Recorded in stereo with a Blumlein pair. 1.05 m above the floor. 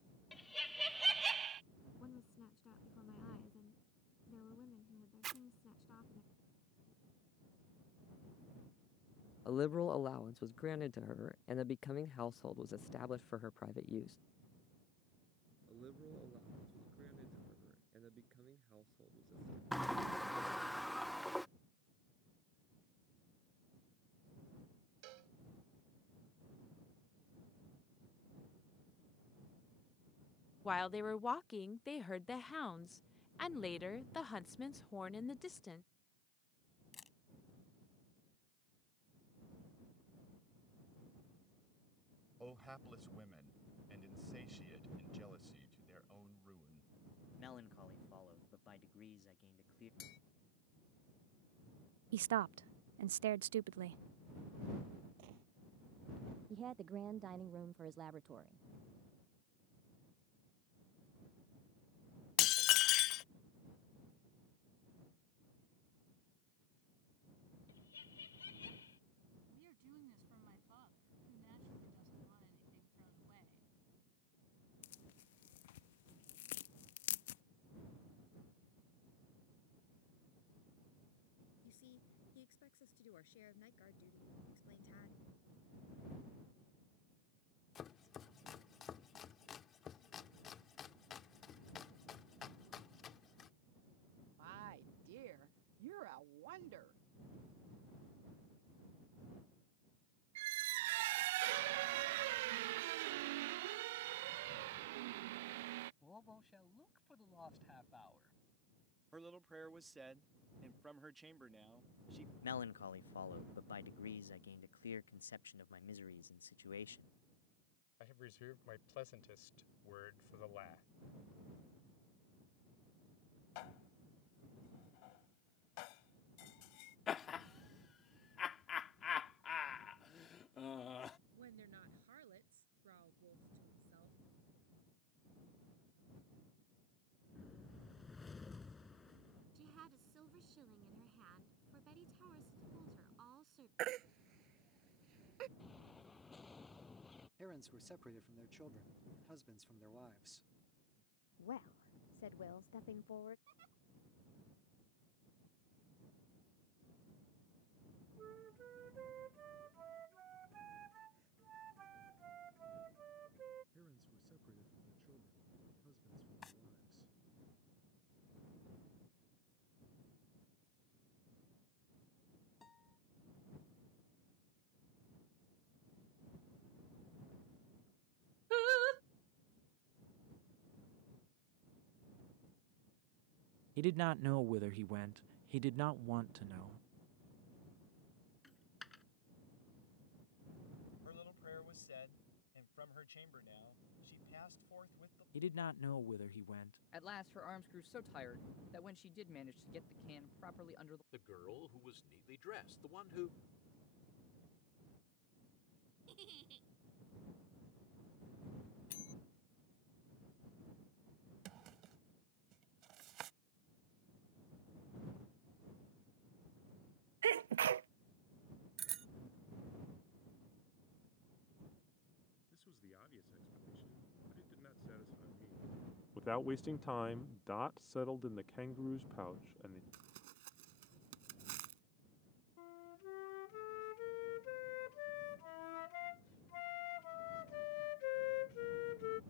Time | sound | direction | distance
0.3 | laughter | 10° left | ?
2.0 | a woman speaking | 25° left | ?
5.2 | a zipper | 25° right | ?
9.4 | a man speaking | 25° left | ?
15.7 | a man speaking | 25° right | ?
19.7 | a sliding door | straight ahead | ?
25.0 | a cowbell | 45° right | ?
30.6 | a woman speaking | 15° left | ?
36.9 | a camera shutter | 15° left | ?
42.4 | a man speaking | 5° right | ?
47.4 | a man speaking | 25° left | ?
50.0 | a bell | 35° left | ?
52.1 | a woman speaking | 60° right | ?
55.2 | a gunshot | 50° right | ?
56.5 | a woman speaking | 25° right | ?
62.4 | dishes clattering | 40° left | ?
67.7 | laughter | 70° left | ?
69.5 | a woman speaking | 50° right | ?
74.8 | tearing paper | 55° left | ?
81.6 | a woman speaking | 55° left | ?
87.8 | chopping | 25° left | ?
94.4 | a woman speaking | 50° right | ?
100.3 | a squeak | 50° right | ?
106.0 | a man speaking | 10° left | ?
109.1 | a man speaking | 10° right | ?
112.4 | a man speaking | 70° left | ?
118.0 | a man speaking | 50° left | ?
123.5 | dishes clattering | 45° left | ?
127.1 | laughter | 25° left | ?
131.3 | a woman speaking | 60° right | ?
137.3 | a whoosh | 15° left | ?
139.6 | a woman speaking | 30° right | ?
143.8 | a baby crying | 35° right | ?
145.6 | an explosion | 10° left | ?
147.4 | a man speaking | 5° right | ?
151.4 | a woman speaking | 65° left | ?
153.5 | a giggle | 60° right | ?
158.2 | a flute | 30° right | ?
163.7 | a man speaking | 10° right | ?
166.4 | a drawer | 20° left | ?
172.6 | a guitar | 15° left | ?
178.5 | singing | 45° right | ?
183.8 | a man speaking | 45° right | ?
188.4 | a dropped coin | 10° left | ?
191.1 | a man speaking | 70° left | ?
195.3 | a man speaking | 65° left | ?
196.9 | a man speaking | 30° left | ?
201.1 | a man speaking | 45° left | ?
206.1 | a giggle | 35° right | ?
208.9 | a bell | 55° left | ?
211.4 | a drawer | 35° right | ?
217.2 | a sneeze | 65° right | ?
218.8 | a bicycle bell | 25° right | ?
222.5 | a man speaking | 25° left | ?
226.2 | a man speaking | 10° left | ?
229.9 | crumpling | 50° right | ?
232.6 | a flute | 45° left | ?